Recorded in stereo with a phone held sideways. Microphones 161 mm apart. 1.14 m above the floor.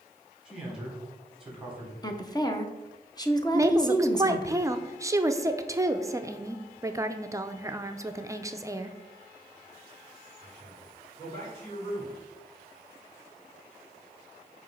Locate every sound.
0.5 s a man speaking: 5° right (ahead or behind), 4 m
2.0 s a woman speaking: 25° left (ahead or behind), 0.8 m
3.5 s a woman speaking: 20° right (ahead or behind), 0.5 m
10.4 s a man speaking: 20° left (ahead or behind), 4 m